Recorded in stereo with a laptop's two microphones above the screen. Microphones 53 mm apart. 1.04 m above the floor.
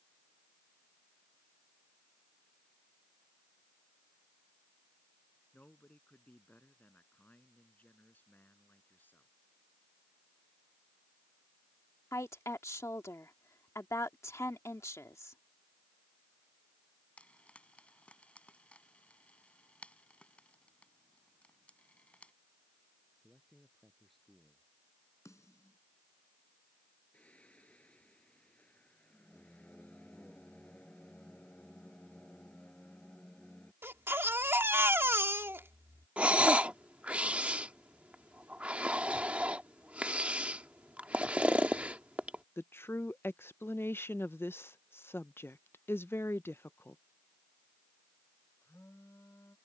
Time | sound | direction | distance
5.5 | a man speaking | 30° left (ahead or behind) | ?
12.1 | a woman speaking | 70° left (ahead or behind) | ?
17.2 | frying | 20° left (ahead or behind) | ?
23.1 | a man speaking | 5° left (ahead or behind) | ?
25.2 | a snare drum | 75° left (ahead or behind) | ?
27.1 | singing | 25° left (ahead or behind) | ?
33.8 | a baby crying | 50° right (ahead or behind) | ?
36.2 | breathing | 25° right (ahead or behind) | ?
42.6 | a woman speaking | 45° left (ahead or behind) | ?
48.6 | a phone buzzing | 60° left (ahead or behind) | ?